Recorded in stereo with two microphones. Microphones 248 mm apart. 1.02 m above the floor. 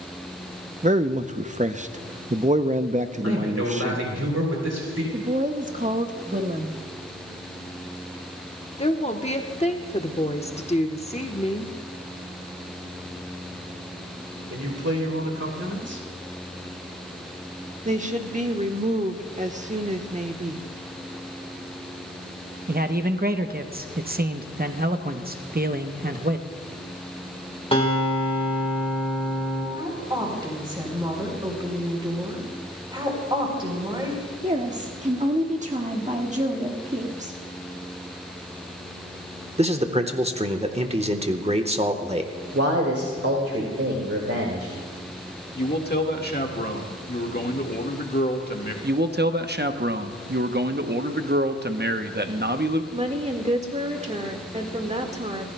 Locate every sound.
0.8 s a man speaking: 30° right (ahead or behind), 0.5 m
3.2 s a man speaking: 80° right, 3 m
5.1 s a woman speaking: 30° right (ahead or behind), 1.1 m
8.8 s a woman speaking: 25° left (ahead or behind), 0.8 m
14.5 s a man speaking: 80° right, 2.5 m
17.9 s a woman speaking: 30° right (ahead or behind), 0.9 m
22.7 s a man speaking: 40° right (ahead or behind), 0.6 m
27.7 s a guitar: 25° left (ahead or behind), 4 m
29.8 s a woman speaking: 20° right (ahead or behind), 3.5 m
34.4 s a woman speaking: 30° right (ahead or behind), 1.7 m
39.6 s a man speaking: 25° right (ahead or behind), 0.9 m
42.5 s a man speaking: 65° right (ahead or behind), 1.8 m
45.5 s a man speaking: 40° left (ahead or behind), 1.6 m
48.8 s a man speaking: 40° right (ahead or behind), 0.7 m
52.9 s a woman speaking: 25° right (ahead or behind), 1.6 m